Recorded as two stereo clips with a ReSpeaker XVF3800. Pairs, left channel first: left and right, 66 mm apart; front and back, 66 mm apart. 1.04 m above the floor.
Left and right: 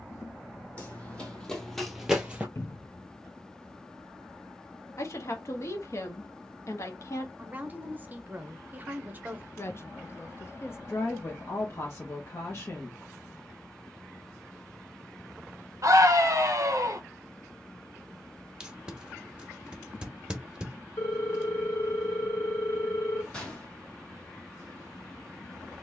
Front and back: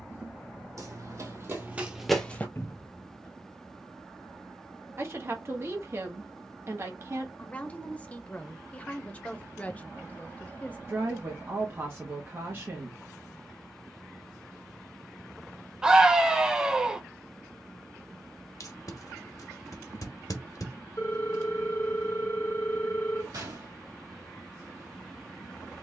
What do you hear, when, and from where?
0.8 s running footsteps: 155° left, 2 m; by 2.5 s 40° right, 1.1 m
2.5 s a cupboard door: 45° left, 0.7 m
5.0 s a woman speaking: 130° left, 1.2 m
7.4 s a woman speaking: 55° right, 0.8 m
9.6 s a woman speaking: 60° left, 0.7 m
10.9 s a woman speaking: 130° left, 1.1 m
15.8 s a scream: 105° right, 0.6 m
18.6 s tape being pulled: 15° right, 1.0 m
21.0 s a ringtone: 50° left, 1.1 m
23.3 s a gunshot: 165° left, 1.6 m